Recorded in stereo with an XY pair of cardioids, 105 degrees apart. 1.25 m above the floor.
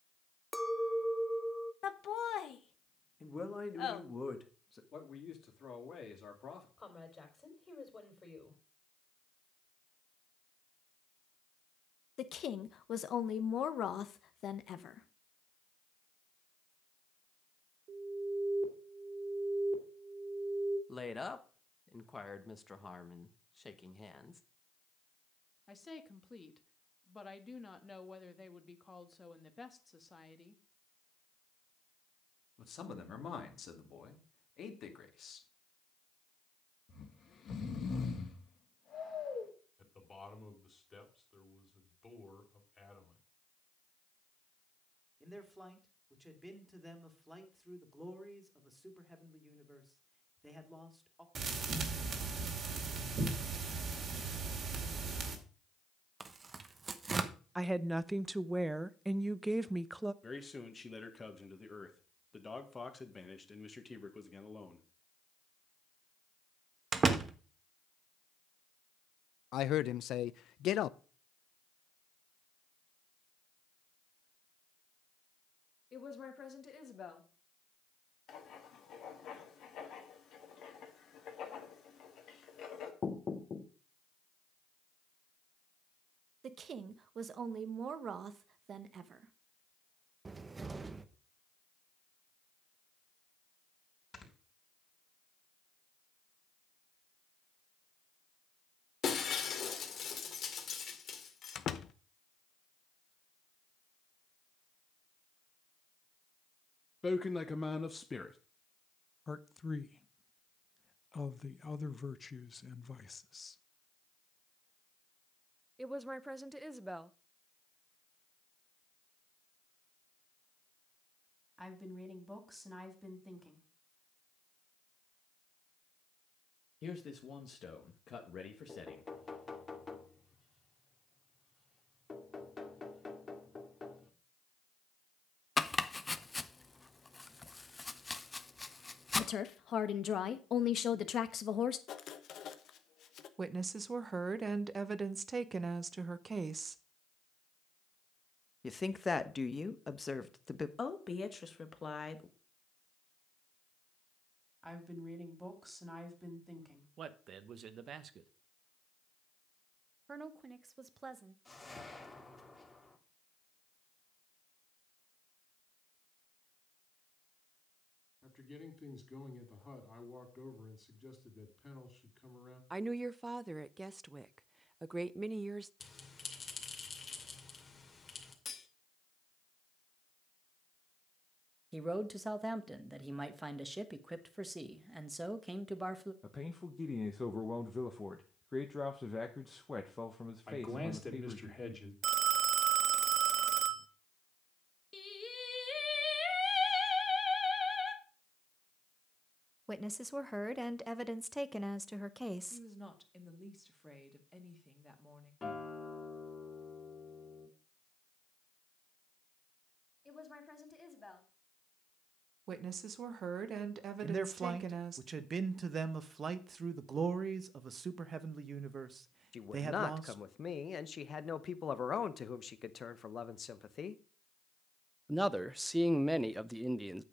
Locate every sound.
0.5 s a clink: straight ahead, 0.7 m
1.8 s laughter: 65° left, 1.1 m
3.2 s a man speaking: 25° left, 1.9 m
4.9 s a man speaking: 55° left, 2.5 m
6.8 s a woman speaking: 20° left, 3.5 m
12.2 s a woman speaking: 60° left, 1.0 m
17.9 s an alarm: 65° right, 2.5 m
20.9 s a woman speaking: 20° left, 1.3 m
25.7 s a woman speaking: 20° left, 1.5 m
32.6 s a man speaking: 55° left, 2 m
36.9 s snoring: 55° left, 2.5 m
39.8 s a man speaking: 25° left, 3.5 m
45.2 s a man speaking: 10° right, 2.5 m
51.4 s a thud: 60° right, 2.5 m
56.2 s tearing paper: 35° right, 1.0 m
57.5 s a woman speaking: 15° right, 0.6 m
60.2 s a man speaking: 20° left, 1.8 m
66.9 s a door slam: 35° right, 1.1 m
69.5 s a man speaking: 70° left, 0.5 m
75.9 s a woman speaking: 50° left, 2.5 m
78.3 s writing: 65° left, 2 m
83.0 s knocking: 40° left, 1.8 m
86.4 s a woman speaking: 55° right, 1.0 m
90.2 s a cupboard door: 30° right, 0.9 m
94.1 s snoring: 35° left, 3.5 m
99.0 s breaking glass: 55° left, 2.0 m
101.5 s a door slam: 55° left, 0.8 m
107.0 s a man speaking: 20° left, 0.8 m
109.3 s a man speaking: 25° left, 0.8 m
115.8 s a woman speaking: 10° right, 0.7 m
121.6 s a woman speaking: 5° right, 2.5 m
126.8 s a man speaking: 55° left, 1.4 m
128.7 s knocking: 25° left, 2.0 m
135.6 s chopping: 15° left, 0.6 m
139.2 s a woman speaking: 55° left, 1.2 m
141.9 s writing: 65° left, 1.0 m
143.4 s a woman speaking: 35° right, 0.8 m
148.6 s a woman speaking: 20° left, 1.0 m
150.8 s a woman speaking: 30° left, 1.3 m
154.6 s a woman speaking: 15° right, 2.5 m
157.0 s a man speaking: 60° right, 1.0 m
160.1 s a woman speaking: 35° right, 1.0 m
161.4 s a whoosh: 10° left, 3 m
168.2 s a man speaking: 15° left, 3.5 m
172.7 s a woman speaking: 20° right, 0.5 m
175.8 s a bell: 30° left, 2.5 m
178.4 s cutlery clinking: 30° left, 1.3 m
181.7 s a man speaking: 15° right, 1.3 m
186.2 s a man speaking: 15° left, 1.0 m
190.5 s a man speaking: 20° left, 3 m
192.0 s a phone ringing: 65° right, 0.7 m
194.9 s singing: 25° left, 1.4 m
199.7 s a woman speaking: 5° right, 0.8 m
202.5 s a woman speaking: straight ahead, 2.0 m
205.4 s a guitar: 30° left, 3.5 m
210.1 s a woman speaking: 15° left, 3.5 m
212.5 s a woman speaking: 65° right, 1.2 m
214.0 s a man speaking: 45° right, 0.9 m
219.3 s a man speaking: 45° left, 0.9 m
225.1 s a man speaking: 10° right, 0.6 m